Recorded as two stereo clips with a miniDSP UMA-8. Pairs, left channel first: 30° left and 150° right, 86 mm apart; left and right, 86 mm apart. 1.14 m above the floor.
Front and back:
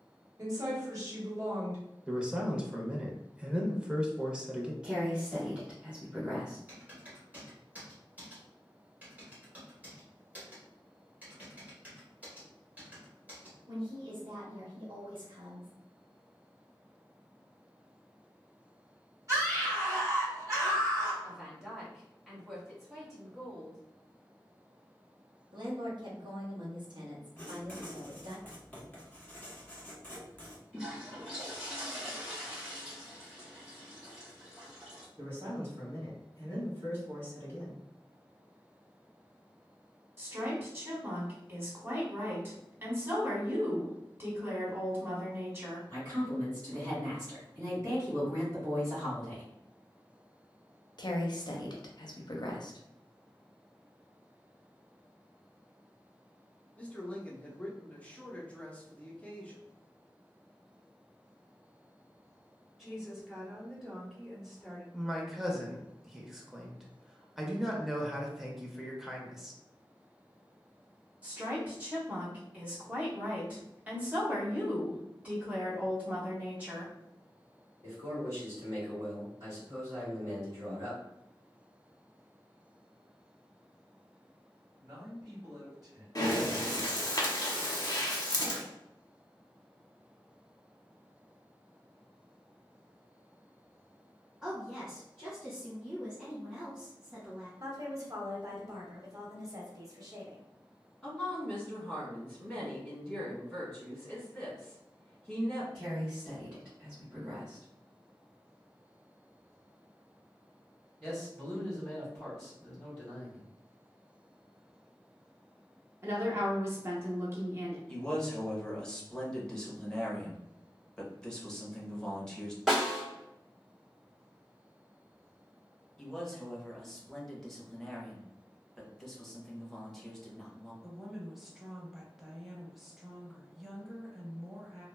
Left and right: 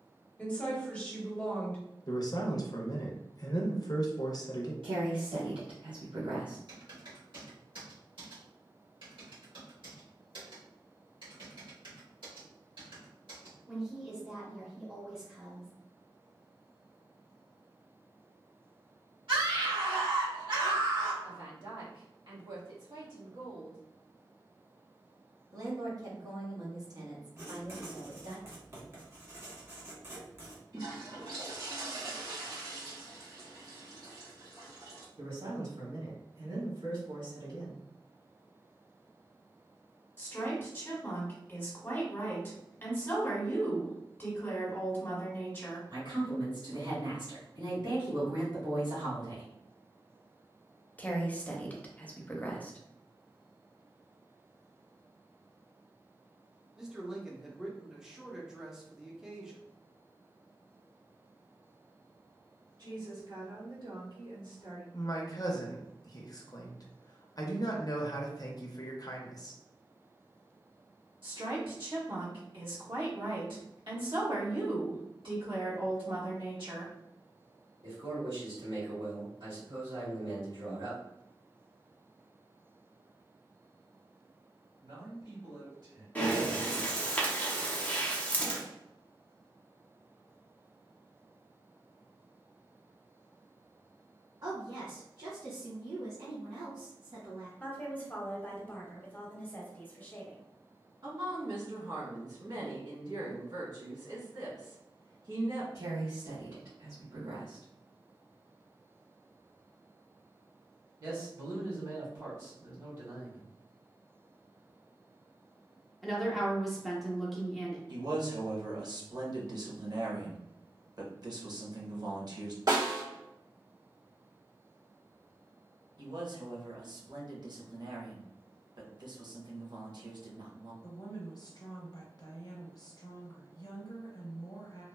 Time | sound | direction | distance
0.4 | a woman speaking | 165° left | 1.0 m
2.1 | a man speaking | 135° left | 0.5 m
4.8 | a woman speaking | 75° right | 0.5 m
6.7 | typing on a keyboard | 80° right | 1.5 m
13.7 | a woman speaking | 170° right | 0.9 m
19.3 | a scream | 105° right | 1.9 m
21.2 | a woman speaking | 65° right | 1.6 m
25.5 | a woman speaking | 130° right | 0.8 m
27.4 | writing | 40° right | 1.0 m
30.7 | a toilet flushing | 70° right | 1.5 m
35.2 | a man speaking | 90° right | 2.0 m
40.2 | a woman speaking | 155° left | 1.1 m
45.9 | a woman speaking | 115° right | 1.9 m
51.0 | a woman speaking | 20° left | 0.5 m
56.8 | a man speaking | 20° right | 0.5 m
62.8 | a woman speaking | 65° right | 1.8 m
64.9 | a man speaking | 125° left | 0.5 m
71.2 | a woman speaking | 75° right | 1.3 m
77.8 | a man speaking | 105° right | 1.6 m
84.8 | a man speaking | 110° right | 1.9 m
86.2 | breathing | 25° left | 0.8 m
94.4 | a woman speaking | 55° right | 1.3 m
97.6 | a woman speaking | 160° left | 0.9 m
101.0 | a woman speaking | 60° right | 1.4 m
105.7 | a woman speaking | 60° right | 1.2 m
111.0 | a man speaking | 55° right | 1.0 m
116.0 | a woman speaking | straight behind | 0.7 m
117.9 | a man speaking | 50° right | 0.7 m
122.7 | a snare drum | 65° right | 1.9 m
126.0 | a man speaking | 55° right | 0.8 m
130.8 | a woman speaking | 125° left | 0.7 m